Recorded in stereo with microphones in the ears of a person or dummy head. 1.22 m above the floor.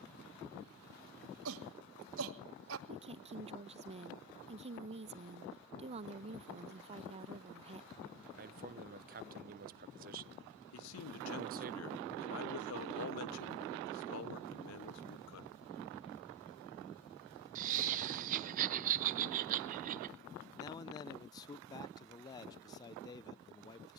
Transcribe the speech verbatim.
We can't King George's men and King Louis's men do on their uniforms and fight it out over our head. I informed them of Captain Nemo's proposition. He seemed a gentle savior, and I withheld all mention of his well-working men's good. Now and then it would swoop back to the ledge beside David and wipe the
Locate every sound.
1.4 s a shout: 80° right, 2.5 m
2.9 s a woman speaking: 30° right (ahead or behind), 0.7 m
8.4 s a man speaking: 50° right (ahead or behind), 0.8 m
10.7 s a man speaking: 75° left (ahead or behind), 1.3 m
17.6 s laughter: 45° right (ahead or behind), 1.4 m
20.6 s a man speaking: 20° left (ahead or behind), 0.6 m